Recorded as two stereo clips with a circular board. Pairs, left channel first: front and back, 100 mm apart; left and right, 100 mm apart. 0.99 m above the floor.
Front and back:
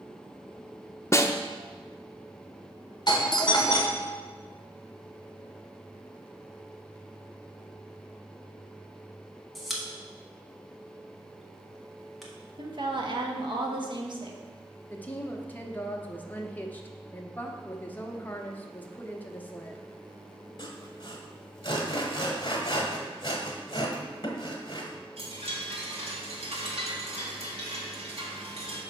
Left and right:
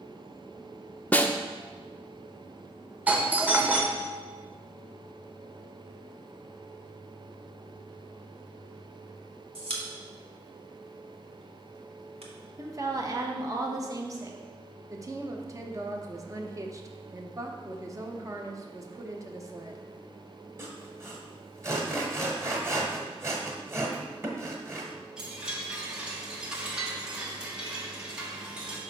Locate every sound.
1.1 s a snare drum: 30° left, 0.5 m
3.1 s a doorbell: 20° right, 0.9 m
9.6 s a pop: 90° right, 1.3 m
12.6 s a woman speaking: 145° right, 1.1 m
14.9 s a woman speaking: 65° right, 0.9 m
20.6 s sawing: 30° right, 1.3 m
25.2 s a chime: 170° right, 1.5 m